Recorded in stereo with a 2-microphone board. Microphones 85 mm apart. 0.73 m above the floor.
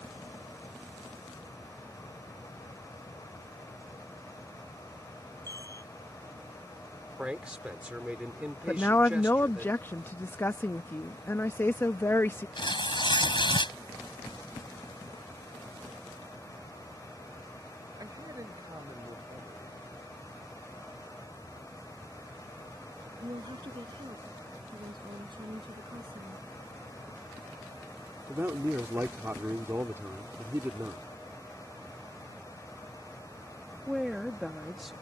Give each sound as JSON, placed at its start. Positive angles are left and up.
{"t": 5.5, "sound": "a chime", "side_deg": -50}
{"t": 7.2, "sound": "a man speaking", "side_deg": -15}
{"t": 8.7, "sound": "a woman speaking", "side_deg": 25}
{"t": 12.6, "sound": "tearing paper", "side_deg": 70}
{"t": 18.0, "sound": "a man speaking", "side_deg": -45}
{"t": 23.2, "sound": "a woman speaking", "side_deg": -65}
{"t": 28.3, "sound": "a man speaking", "side_deg": -30}
{"t": 33.9, "sound": "a woman speaking", "side_deg": -5}